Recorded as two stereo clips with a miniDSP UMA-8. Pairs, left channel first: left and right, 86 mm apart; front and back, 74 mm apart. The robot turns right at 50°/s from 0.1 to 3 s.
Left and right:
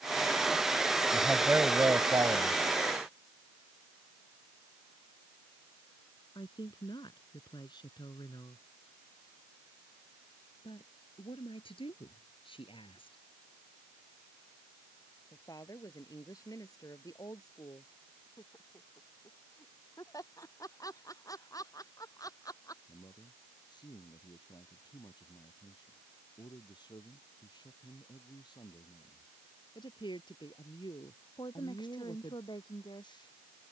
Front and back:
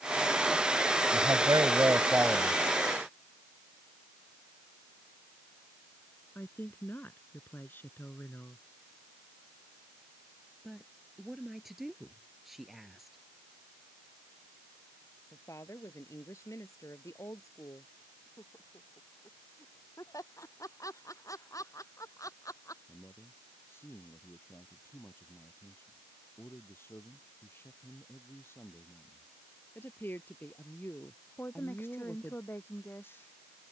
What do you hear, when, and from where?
1.1 s a man speaking: 175° right; by 2.6 s 100° right
6.3 s a woman speaking: 65° left
10.6 s a woman speaking: 95° left
15.3 s a woman speaking: 45° left
18.4 s laughter: 45° left
22.9 s a man speaking: 60° left
29.8 s a woman speaking: 65° left
31.4 s a woman speaking: 60° left